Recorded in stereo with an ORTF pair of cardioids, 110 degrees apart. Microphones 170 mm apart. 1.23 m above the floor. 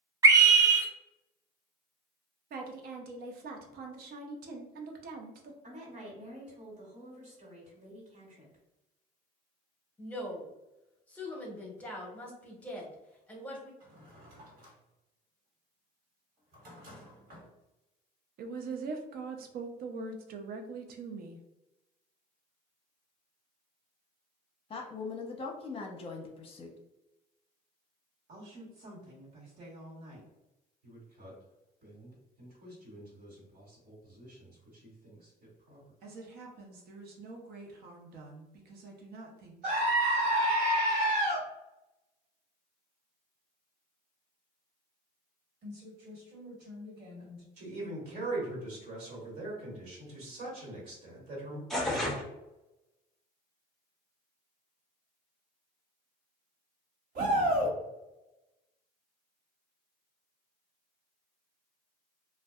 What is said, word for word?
Raggedy Andy lay flat upon the shiny tin and looked down into the... On that night, Mary told the whole of her story to Lady Cantrip. No, Suleiman bin Daud must be dead, and what we... It was as if God spoke the words directly to me. That woman and the donkey man joined the pursuit. I'll shoot something if I stay all night. He would cut, bend, and twist you into those impossible positions which he thinks it proper. As it happens, there is no great harm done, because I do not think... And Sir Tristram returned again unto... She even carried her distress over their condition to such an extent that her...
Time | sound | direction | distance
0.2 | a scream | 20° right | 0.6 m
2.5 | a woman speaking | 70° right | 0.6 m
5.6 | a woman speaking | 60° right | 1.3 m
10.0 | a woman speaking | 10° left | 0.8 m
13.8 | a drawer | 60° right | 1.3 m
18.4 | a woman speaking | 60° right | 0.5 m
24.7 | a woman speaking | 35° left | 0.7 m
28.3 | a woman speaking | 60° right | 1.1 m
30.8 | a man speaking | 60° right | 1.4 m
36.0 | a woman speaking | 70° right | 0.7 m
39.6 | a scream | 65° right | 1.0 m
45.6 | a woman speaking | 70° right | 1.4 m
47.6 | a man speaking | 65° right | 1.3 m
51.7 | tearing paper | straight ahead | 0.6 m
57.1 | a shout | 55° right | 1.2 m